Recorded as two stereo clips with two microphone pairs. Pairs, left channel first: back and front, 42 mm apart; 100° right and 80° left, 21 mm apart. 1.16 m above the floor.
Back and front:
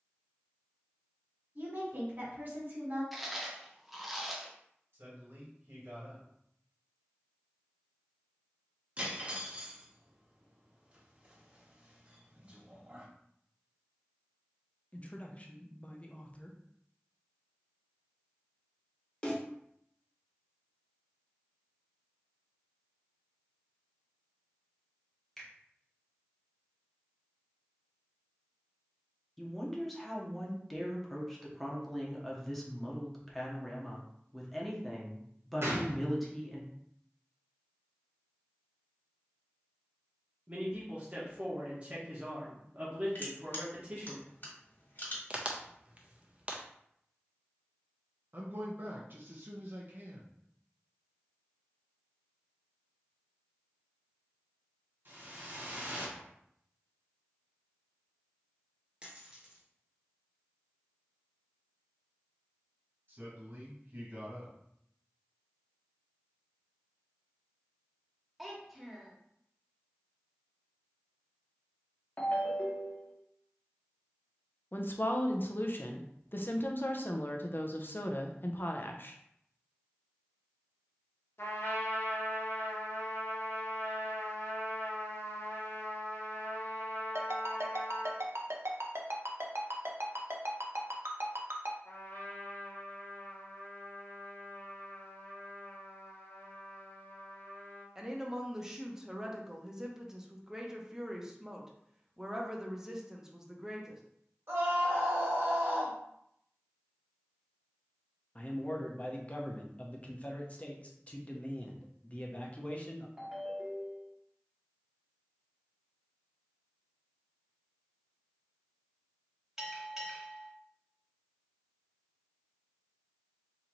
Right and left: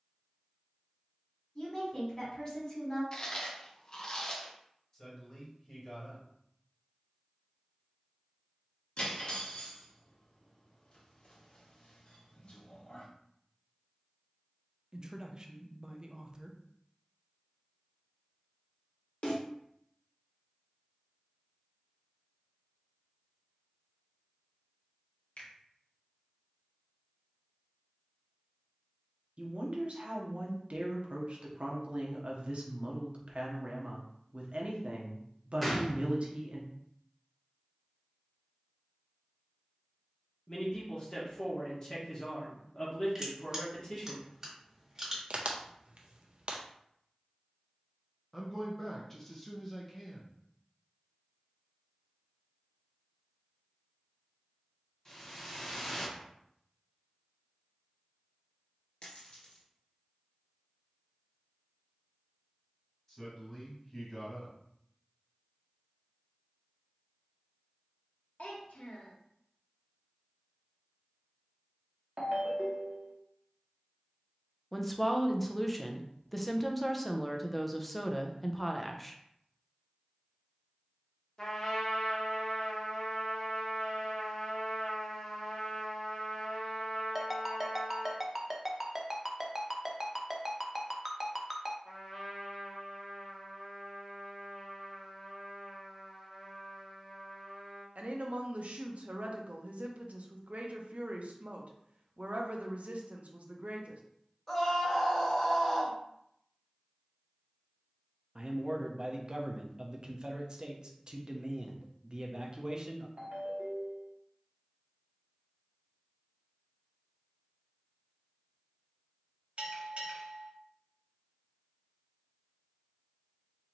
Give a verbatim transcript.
You may think that persons who love Suddenly, he got up. Let me do one more. Introduction by the author. He wonders how one dare approach the chronicling of this muddled panorama with anything but humility and Many people stepped forward and checked his arm, uplifted for a repetition. I'm going back just as soon as I can. Suddenly, he got up. Bedtime. When swallowed in solution, the symptoms are similar to those of soda and potash. And in among the shoots heretical, his impetus with greater fury smote, wherever the resistance was the greatest. Ah! I am ordered by the government of the Confederate States to demand the evacuation of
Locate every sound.
1.6 s a woman speaking: 40° right, 1.6 m
3.1 s chewing: 85° right, 0.7 m
4.9 s a man speaking: 30° right, 1.6 m
9.0 s cutlery clinking: 60° right, 1.0 m
14.9 s a man speaking: 135° left, 0.6 m
19.2 s a snare drum: 110° right, 1.2 m
25.4 s a finger snap: 90° right, 1.1 m
29.4 s a woman speaking: 95° left, 0.9 m
35.6 s a gunshot: 15° right, 0.9 m
40.5 s a man speaking: 55° right, 1.1 m
43.1 s crushing: 145° left, 1.3 m
45.3 s a crack: 60° left, 0.6 m
48.3 s a man speaking: 25° right, 0.7 m
55.0 s a whoosh: 20° right, 1.8 m
59.0 s a dropped coin: 55° right, 1.5 m
63.1 s a man speaking: 30° right, 1.9 m
68.4 s a child speaking: 85° right, 1.0 m
72.2 s a ringtone: 130° left, 0.8 m
74.7 s a woman speaking: 175° right, 0.5 m
81.4 s a trumpet: 160° right, 1.0 m
87.2 s a ringtone: 5° left, 0.6 m
91.8 s a trumpet: straight behind, 0.9 m
98.0 s a woman speaking: 80° left, 0.7 m
104.5 s a scream: 20° right, 1.5 m
108.3 s a man speaking: 130° left, 0.7 m
113.2 s a ringtone: 70° left, 0.9 m
119.6 s a bell: 80° left, 1.2 m